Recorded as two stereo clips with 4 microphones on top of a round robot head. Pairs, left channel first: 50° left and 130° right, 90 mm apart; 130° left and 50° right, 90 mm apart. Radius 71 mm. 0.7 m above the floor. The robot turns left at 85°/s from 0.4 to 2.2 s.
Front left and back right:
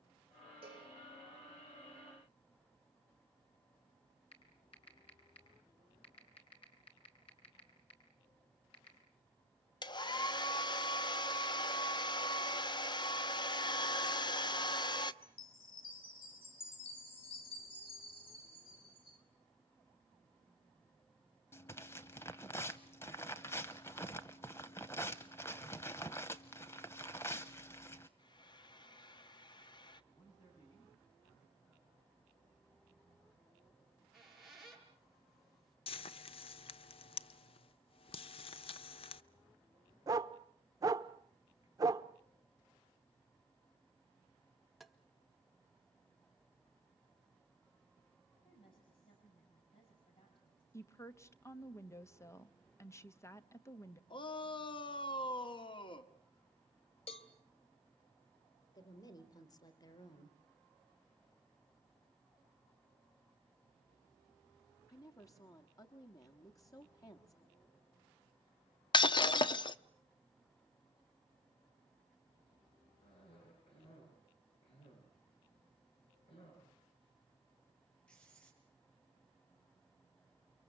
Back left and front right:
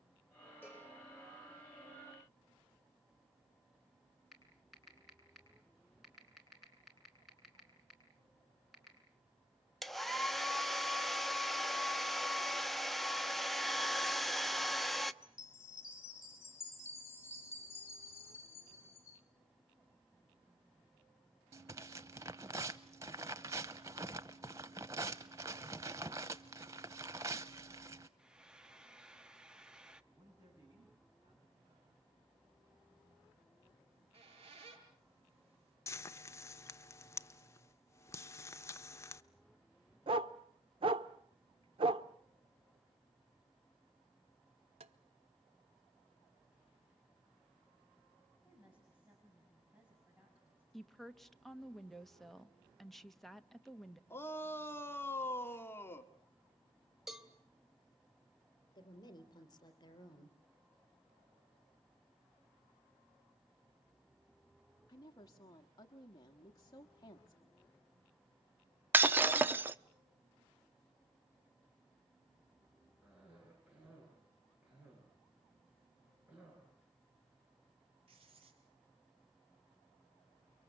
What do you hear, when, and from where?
0.6 s a cowbell: 155° right, 10 m; by 0.9 s straight behind, 10 m
4.3 s typing on a keyboard: 40° left, 7 m
9.8 s a hair dryer: 45° left, 1.0 m
15.2 s a chime: 70° left, 5 m
21.5 s tearing paper: 5° right, 0.5 m
28.2 s frying: 30° left, 1.3 m
30.1 s a man speaking: straight ahead, 8.5 m
33.8 s a squeak: 40° right, 7.5 m
35.9 s frying: 70° left, 0.8 m
40.1 s a dog barking: 75° right, 0.9 m
44.8 s tapping: 40° right, 0.8 m
48.4 s a woman speaking: 25° left, 6.5 m
50.7 s a woman speaking: 45° left, 1.2 m
54.1 s a shout: 70° left, 1.7 m
57.1 s a cowbell: 40° left, 2.5 m
58.8 s a woman speaking: 90° left, 4 m
64.9 s a woman speaking: 95° left, 1.3 m
68.9 s breaking glass: 20° left, 0.9 m
73.0 s a cough: 25° left, 9.5 m
78.1 s writing: 30° right, 5.5 m